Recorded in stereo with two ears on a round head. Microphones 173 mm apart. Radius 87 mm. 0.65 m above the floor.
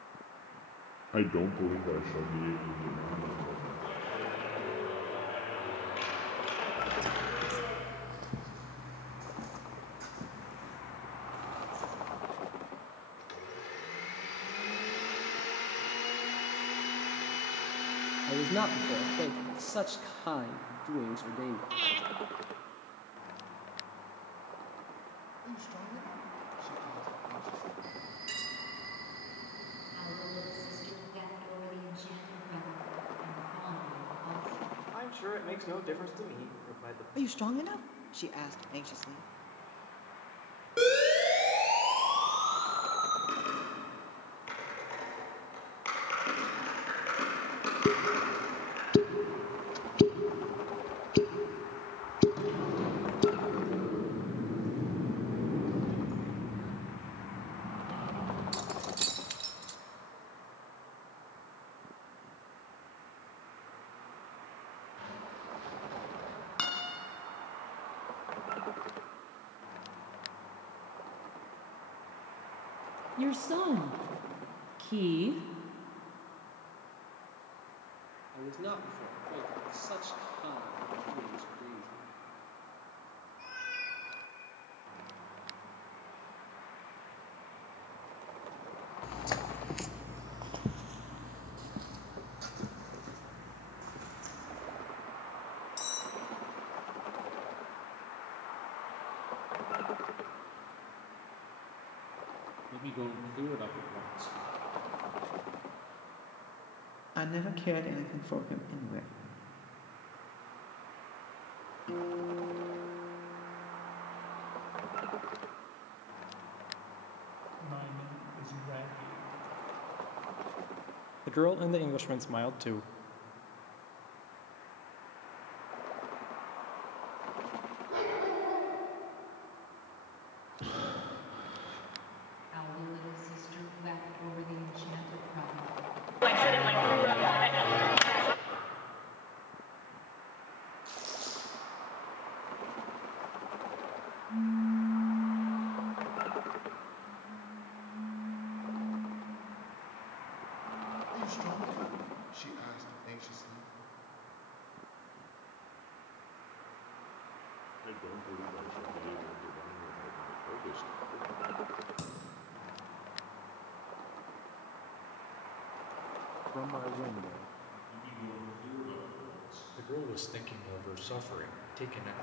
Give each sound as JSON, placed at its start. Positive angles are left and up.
{"t": 1.1, "sound": "a man speaking", "side_deg": 30, "distance_m": 0.6}
{"t": 3.8, "sound": "a clap", "side_deg": 30, "distance_m": 7.0}
{"t": 6.8, "sound": "footsteps", "side_deg": -20, "distance_m": 0.9}
{"t": 13.2, "sound": "a blender", "side_deg": 60, "distance_m": 1.9}
{"t": 18.3, "sound": "a man speaking", "side_deg": 0, "distance_m": 0.6}
{"t": 21.7, "sound": "breathing", "side_deg": -30, "distance_m": 0.5}
{"t": 25.4, "sound": "a man speaking", "side_deg": 25, "distance_m": 2.5}
{"t": 27.8, "sound": "a bell", "side_deg": -70, "distance_m": 2.0}
{"t": 29.9, "sound": "a woman speaking", "side_deg": -35, "distance_m": 6.5}
{"t": 34.9, "sound": "a man speaking", "side_deg": 10, "distance_m": 2.0}
{"t": 37.1, "sound": "a man speaking", "side_deg": 30, "distance_m": 0.8}
{"t": 40.8, "sound": "a siren", "side_deg": -5, "distance_m": 8.0}
{"t": 43.3, "sound": "typing on a keyboard", "side_deg": 10, "distance_m": 8.5}
{"t": 47.9, "sound": "a pop", "side_deg": 20, "distance_m": 0.6}
{"t": 52.4, "sound": "a sliding door", "side_deg": 0, "distance_m": 6.0}
{"t": 58.5, "sound": "keys jangling", "side_deg": -55, "distance_m": 1.0}
{"t": 65.0, "sound": "tearing paper", "side_deg": -65, "distance_m": 8.5}
{"t": 66.6, "sound": "a guitar", "side_deg": 5, "distance_m": 3.5}
{"t": 73.2, "sound": "a woman speaking", "side_deg": -35, "distance_m": 0.7}
{"t": 78.3, "sound": "a man speaking", "side_deg": -45, "distance_m": 1.6}
{"t": 83.4, "sound": "a cat meowing", "side_deg": 45, "distance_m": 2.5}
{"t": 89.0, "sound": "footsteps", "side_deg": 35, "distance_m": 0.7}
{"t": 95.8, "sound": "cutlery clinking", "side_deg": 55, "distance_m": 1.3}
{"t": 102.7, "sound": "a man speaking", "side_deg": -25, "distance_m": 1.0}
{"t": 107.2, "sound": "a man speaking", "side_deg": 25, "distance_m": 1.2}
{"t": 111.9, "sound": "a guitar", "side_deg": 45, "distance_m": 4.0}
{"t": 117.6, "sound": "a woman speaking", "side_deg": -30, "distance_m": 3.0}
{"t": 121.3, "sound": "a man speaking", "side_deg": 35, "distance_m": 0.6}
{"t": 127.9, "sound": "a dog barking", "side_deg": -65, "distance_m": 9.5}
{"t": 130.6, "sound": "breathing", "side_deg": -35, "distance_m": 2.5}
{"t": 132.5, "sound": "a woman speaking", "side_deg": 70, "distance_m": 5.5}
{"t": 136.2, "sound": "a clap", "side_deg": 10, "distance_m": 0.5}
{"t": 138.4, "sound": "a whoosh", "side_deg": 25, "distance_m": 4.5}
{"t": 140.8, "sound": "crumpling", "side_deg": -25, "distance_m": 7.0}
{"t": 144.3, "sound": "a pop", "side_deg": -25, "distance_m": 0.8}
{"t": 151.1, "sound": "a man speaking", "side_deg": 65, "distance_m": 2.5}
{"t": 157.8, "sound": "a man speaking", "side_deg": 25, "distance_m": 1.6}
{"t": 162.0, "sound": "a dropped coin", "side_deg": 35, "distance_m": 2.5}
{"t": 166.5, "sound": "a man speaking", "side_deg": 5, "distance_m": 0.6}
{"t": 167.9, "sound": "a man speaking", "side_deg": 30, "distance_m": 6.0}
{"t": 169.8, "sound": "a man speaking", "side_deg": 40, "distance_m": 2.0}